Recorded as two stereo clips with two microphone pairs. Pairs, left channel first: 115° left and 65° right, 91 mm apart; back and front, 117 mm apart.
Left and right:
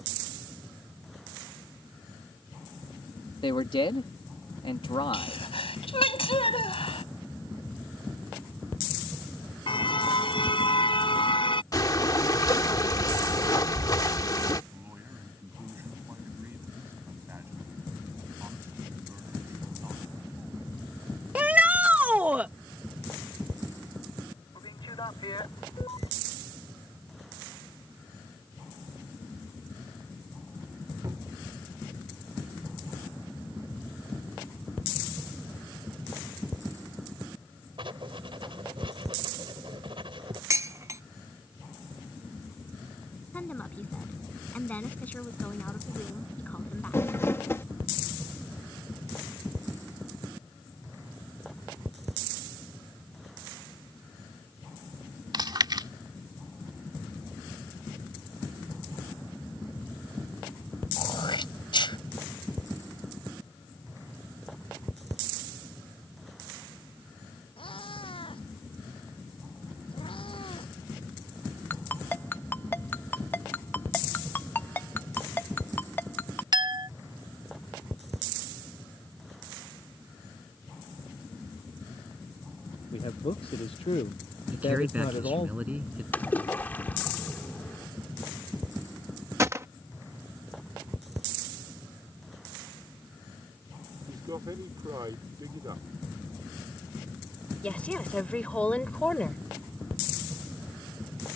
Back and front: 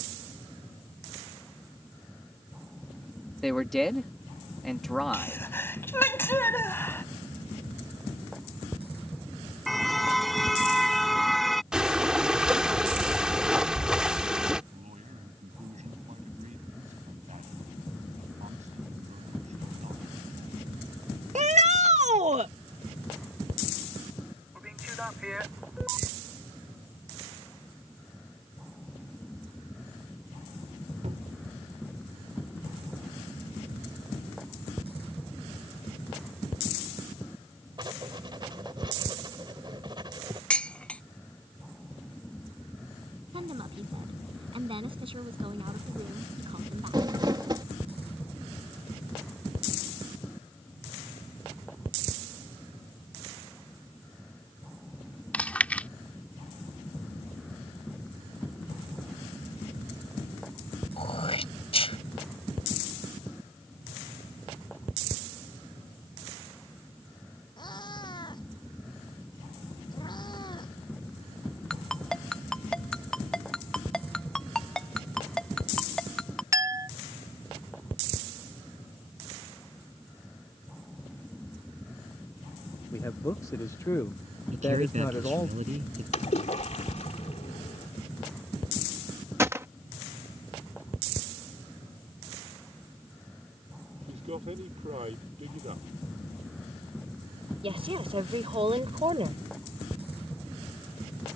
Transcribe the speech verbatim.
They were dead and dry. No! We're being chewed up here. Send them up, he said. And then as Fisher was going out of the room, he called them back. We have books, it is true, but that is not at all. If he's got any pride, dig it up. Yes, yes, every hole and corner.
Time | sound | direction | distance
3.4 | a man speaking | 90° left | ?
5.1 | a sneeze | 110° left | ?
9.7 | a car horn | 90° left | ?
11.7 | breathing | 80° left | ?
14.7 | a man speaking | straight ahead | ?
21.4 | a shout | 5° left | ?
24.6 | a man speaking | 85° left | ?
31.0 | a cupboard door | 15° right | ?
37.8 | writing | 50° right | ?
40.5 | dishes clattering | 105° right | ?
43.3 | a woman speaking | 40° left | ?
46.9 | crumpling | 50° left | ?
55.3 | chewing | 105° right | ?
61.0 | throat clearing | 145° left | ?
67.6 | a cat meowing | 130° left | ?
71.7 | a ringtone | 105° left | ?
76.5 | a clink | 55° right | ?
82.9 | a man speaking | 115° left | ?
84.5 | a man speaking | 10° left | ?
86.1 | a splash | 175° right | ?
89.4 | a gunshot | 45° right | ?
94.0 | a man speaking | 20° right | ?
97.6 | a woman speaking | 40° left | ?